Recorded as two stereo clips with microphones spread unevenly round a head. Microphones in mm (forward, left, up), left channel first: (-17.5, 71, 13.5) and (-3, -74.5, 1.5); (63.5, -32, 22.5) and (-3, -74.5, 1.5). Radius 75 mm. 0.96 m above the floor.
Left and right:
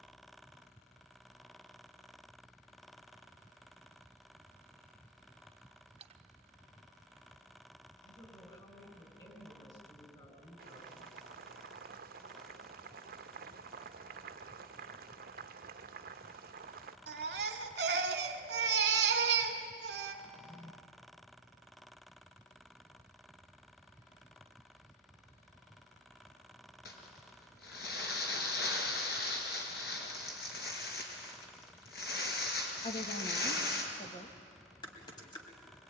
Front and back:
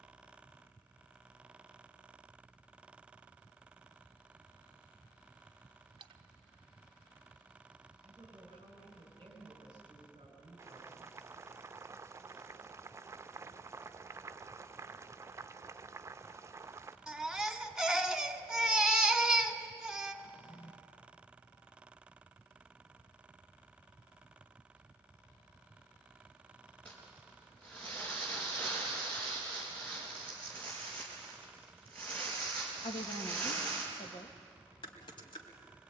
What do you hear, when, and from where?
6.0 s a splash: 135° right, 0.7 m
8.0 s a woman speaking: 155° left, 6.5 m
10.6 s boiling: 100° right, 0.8 m
17.1 s a baby crying: 60° right, 1.7 m
20.2 s a drawer: 30° left, 3 m
26.9 s crumpling: 115° left, 4 m
32.8 s a woman speaking: 35° left, 1.7 m
34.8 s typing on a keyboard: 35° left, 3 m